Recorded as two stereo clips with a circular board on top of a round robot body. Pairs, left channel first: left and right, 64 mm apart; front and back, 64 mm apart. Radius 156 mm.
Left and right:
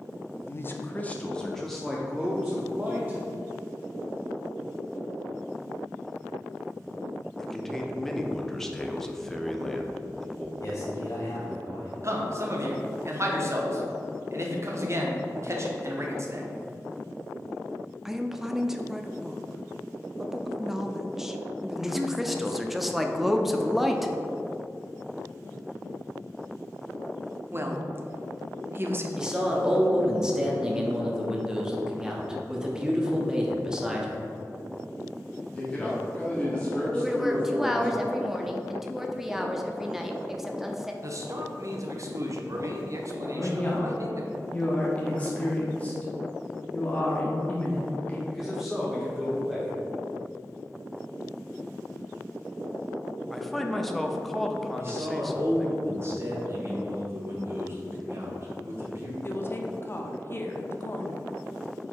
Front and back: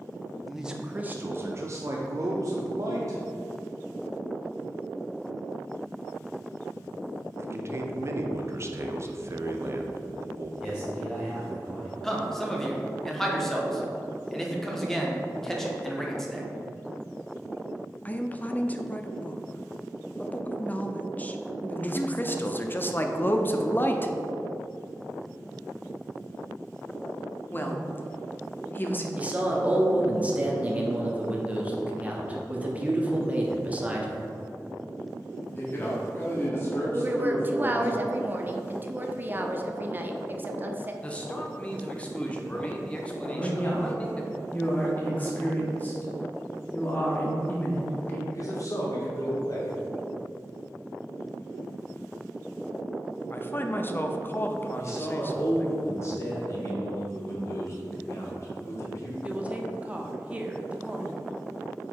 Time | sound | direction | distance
0.5 | a man speaking | 90° left | 0.9 m
7.4 | a man speaking | 170° left | 1.0 m
10.6 | a man speaking | 100° left | 1.4 m
12.0 | a man speaking | 85° right | 1.5 m
18.1 | a woman speaking | 15° right | 0.7 m
21.8 | a man speaking | 5° right | 0.8 m
27.5 | a woman speaking | 50° right | 1.0 m
29.2 | a man speaking | 155° right | 1.4 m
35.5 | a man speaking | 25° left | 1.4 m
36.9 | a woman speaking | 170° right | 1.0 m
41.0 | a man speaking | 70° right | 1.3 m
43.2 | a woman speaking | 40° left | 1.3 m
48.3 | a man speaking | 5° right | 1.6 m
53.3 | a man speaking | 5° left | 0.8 m
54.8 | a man speaking | 45° right | 2 m
59.2 | a woman speaking | 115° left | 1.1 m